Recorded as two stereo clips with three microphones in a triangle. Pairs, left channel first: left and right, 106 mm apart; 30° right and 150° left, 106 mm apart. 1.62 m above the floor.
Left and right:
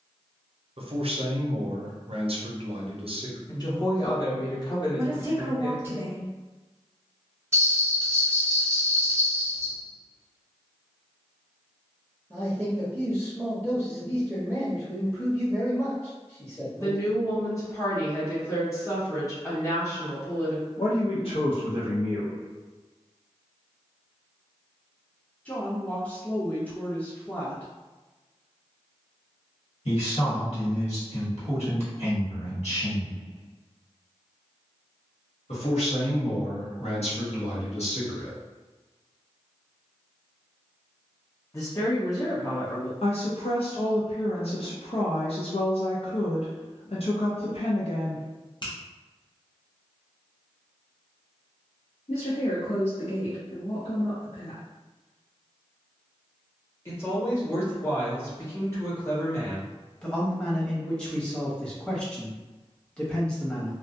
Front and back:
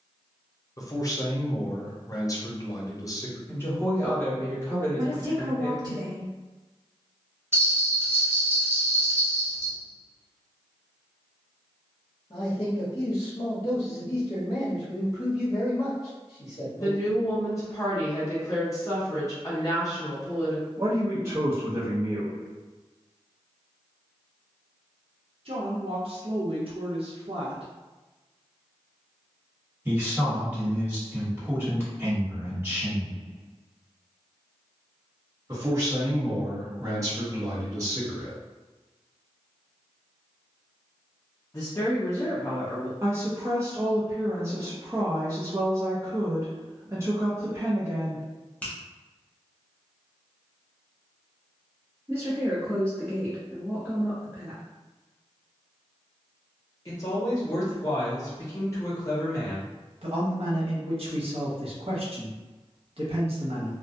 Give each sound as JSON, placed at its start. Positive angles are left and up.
{"t": 0.8, "sound": "a man speaking", "azimuth_deg": -85, "distance_m": 0.7}
{"t": 3.5, "sound": "a woman speaking", "azimuth_deg": 40, "distance_m": 1.0}
{"t": 5.0, "sound": "a woman speaking", "azimuth_deg": -160, "distance_m": 0.7}
{"t": 7.5, "sound": "a bell", "azimuth_deg": -145, "distance_m": 0.8}
{"t": 12.3, "sound": "a man speaking", "azimuth_deg": 10, "distance_m": 0.9}
{"t": 16.8, "sound": "a woman speaking", "azimuth_deg": 30, "distance_m": 0.9}
{"t": 20.8, "sound": "a man speaking", "azimuth_deg": 90, "distance_m": 0.7}
{"t": 25.4, "sound": "a woman speaking", "azimuth_deg": 165, "distance_m": 0.5}
{"t": 29.9, "sound": "a man speaking", "azimuth_deg": 80, "distance_m": 1.6}
{"t": 35.5, "sound": "a man speaking", "azimuth_deg": 90, "distance_m": 1.4}
{"t": 41.5, "sound": "a woman speaking", "azimuth_deg": 25, "distance_m": 0.5}
{"t": 43.0, "sound": "a woman speaking", "azimuth_deg": 90, "distance_m": 0.5}
{"t": 48.6, "sound": "a finger snap", "azimuth_deg": 45, "distance_m": 0.7}
{"t": 52.1, "sound": "a woman speaking", "azimuth_deg": 75, "distance_m": 1.0}
{"t": 56.9, "sound": "a man speaking", "azimuth_deg": 25, "distance_m": 1.2}
{"t": 60.0, "sound": "a man speaking", "azimuth_deg": 170, "distance_m": 0.9}